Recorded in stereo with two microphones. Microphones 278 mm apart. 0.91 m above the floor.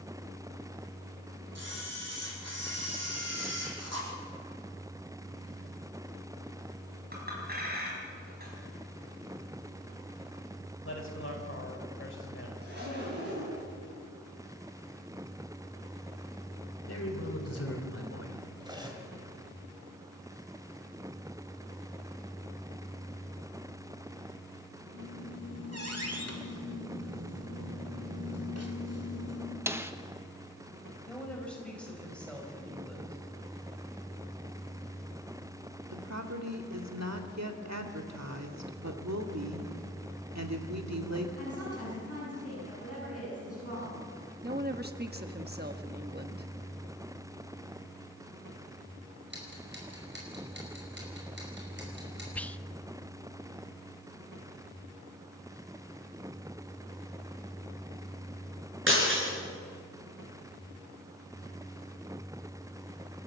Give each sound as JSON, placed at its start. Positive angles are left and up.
{"t": 1.6, "sound": "a camera shutter", "side_deg": -65, "distance_m": 6.5}
{"t": 7.1, "sound": "a clink", "side_deg": -35, "distance_m": 5.0}
{"t": 10.8, "sound": "a man speaking", "side_deg": 50, "distance_m": 4.5}
{"t": 12.6, "sound": "a zipper", "side_deg": -40, "distance_m": 6.5}
{"t": 16.9, "sound": "a man speaking", "side_deg": 55, "distance_m": 4.0}
{"t": 18.6, "sound": "cutlery clinking", "side_deg": -15, "distance_m": 3.0}
{"t": 24.9, "sound": "a squeak", "side_deg": -60, "distance_m": 2.5}
{"t": 29.7, "sound": "a snare drum", "side_deg": -10, "distance_m": 0.9}
{"t": 31.1, "sound": "a woman speaking", "side_deg": 5, "distance_m": 5.0}
{"t": 35.9, "sound": "a woman speaking", "side_deg": -70, "distance_m": 2.0}
{"t": 41.4, "sound": "a woman speaking", "side_deg": 30, "distance_m": 8.0}
{"t": 44.4, "sound": "a woman speaking", "side_deg": -35, "distance_m": 1.3}
{"t": 49.3, "sound": "ticking", "side_deg": -40, "distance_m": 5.0}
{"t": 52.4, "sound": "whispering", "side_deg": 5, "distance_m": 0.7}
{"t": 58.9, "sound": "breaking glass", "side_deg": -45, "distance_m": 6.0}